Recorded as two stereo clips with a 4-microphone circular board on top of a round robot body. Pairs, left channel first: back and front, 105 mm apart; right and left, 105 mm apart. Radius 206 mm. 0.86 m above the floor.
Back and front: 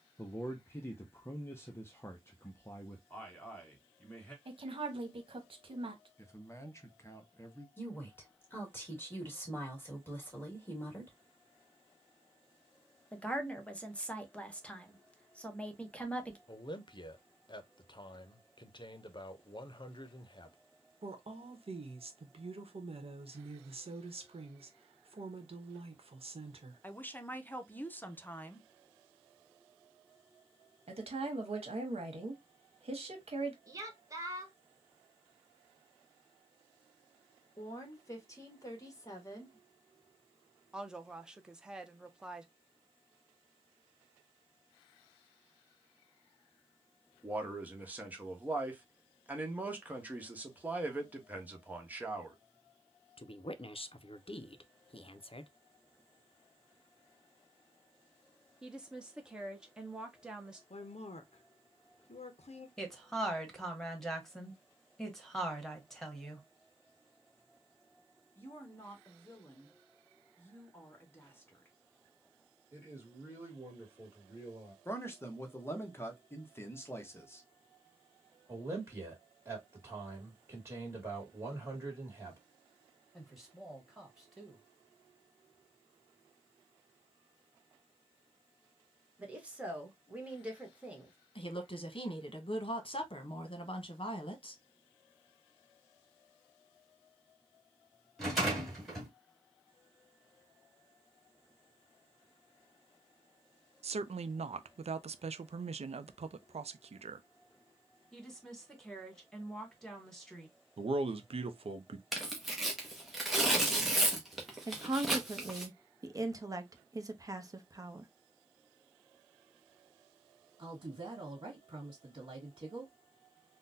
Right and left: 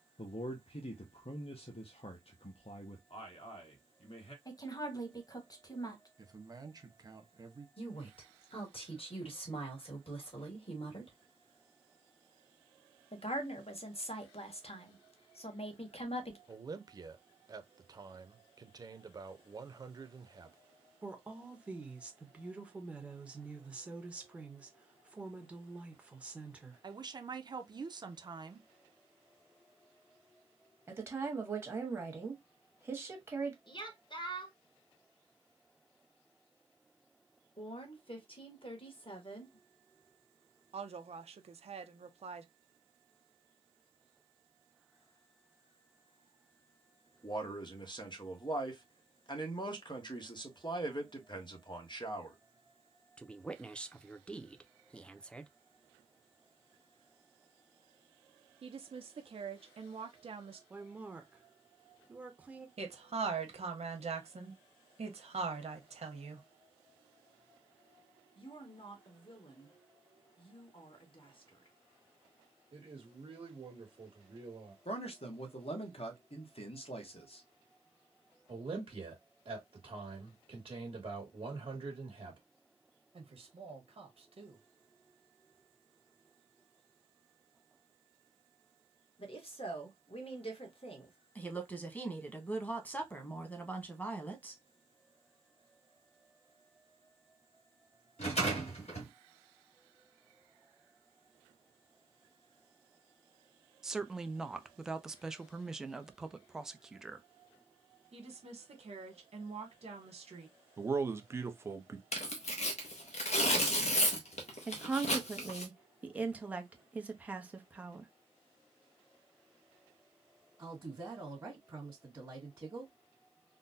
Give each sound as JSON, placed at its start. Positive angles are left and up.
{"t": 0.2, "sound": "a man speaking", "azimuth_deg": -115, "distance_m": 0.5}
{"t": 3.1, "sound": "a man speaking", "azimuth_deg": -105, "distance_m": 1.6}
{"t": 4.5, "sound": "a woman speaking", "azimuth_deg": -35, "distance_m": 1.1}
{"t": 6.2, "sound": "a man speaking", "azimuth_deg": 125, "distance_m": 1.2}
{"t": 7.8, "sound": "a woman speaking", "azimuth_deg": -110, "distance_m": 1.8}
{"t": 13.1, "sound": "a woman speaking", "azimuth_deg": -105, "distance_m": 1.0}
{"t": 16.5, "sound": "a man speaking", "azimuth_deg": 140, "distance_m": 0.7}
{"t": 21.0, "sound": "a woman speaking", "azimuth_deg": 15, "distance_m": 1.1}
{"t": 26.8, "sound": "a woman speaking", "azimuth_deg": 115, "distance_m": 0.8}
{"t": 30.9, "sound": "a woman speaking", "azimuth_deg": 25, "distance_m": 1.4}
{"t": 33.7, "sound": "a woman speaking", "azimuth_deg": -55, "distance_m": 1.2}
{"t": 37.6, "sound": "a woman speaking", "azimuth_deg": -120, "distance_m": 1.3}
{"t": 40.7, "sound": "a woman speaking", "azimuth_deg": 80, "distance_m": 0.7}
{"t": 47.2, "sound": "a man speaking", "azimuth_deg": -70, "distance_m": 1.2}
{"t": 53.2, "sound": "a woman speaking", "azimuth_deg": -170, "distance_m": 0.6}
{"t": 58.6, "sound": "a woman speaking", "azimuth_deg": 80, "distance_m": 0.7}
{"t": 60.7, "sound": "a woman speaking", "azimuth_deg": 165, "distance_m": 0.6}
{"t": 62.8, "sound": "a woman speaking", "azimuth_deg": 95, "distance_m": 1.3}
{"t": 68.3, "sound": "a woman speaking", "azimuth_deg": -115, "distance_m": 1.6}
{"t": 72.7, "sound": "a man speaking", "azimuth_deg": 65, "distance_m": 1.6}
{"t": 74.8, "sound": "a man speaking", "azimuth_deg": -115, "distance_m": 0.9}
{"t": 78.5, "sound": "a man speaking", "azimuth_deg": 60, "distance_m": 1.6}
{"t": 83.1, "sound": "a man speaking", "azimuth_deg": 90, "distance_m": 1.4}
{"t": 89.2, "sound": "a woman speaking", "azimuth_deg": -80, "distance_m": 1.4}
{"t": 91.3, "sound": "a woman speaking", "azimuth_deg": -160, "distance_m": 1.1}
{"t": 98.2, "sound": "a rattle", "azimuth_deg": -90, "distance_m": 1.9}
{"t": 103.8, "sound": "a woman speaking", "azimuth_deg": 5, "distance_m": 0.5}
{"t": 108.1, "sound": "a woman speaking", "azimuth_deg": 95, "distance_m": 1.5}
{"t": 110.8, "sound": "a man speaking", "azimuth_deg": 25, "distance_m": 0.7}
{"t": 112.1, "sound": "tearing paper", "azimuth_deg": -90, "distance_m": 0.5}
{"t": 114.7, "sound": "a woman speaking", "azimuth_deg": 25, "distance_m": 1.0}
{"t": 120.6, "sound": "a woman speaking", "azimuth_deg": 30, "distance_m": 1.6}